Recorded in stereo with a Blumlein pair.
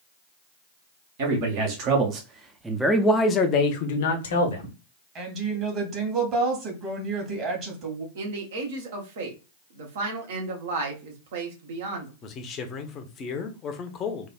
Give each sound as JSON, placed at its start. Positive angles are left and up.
{"t": 1.2, "sound": "a man speaking", "azimuth_deg": -50, "distance_m": 1.1}
{"t": 5.2, "sound": "a woman speaking", "azimuth_deg": -30, "distance_m": 1.6}
{"t": 8.2, "sound": "a man speaking", "azimuth_deg": -55, "distance_m": 1.0}
{"t": 12.2, "sound": "a man speaking", "azimuth_deg": 30, "distance_m": 0.7}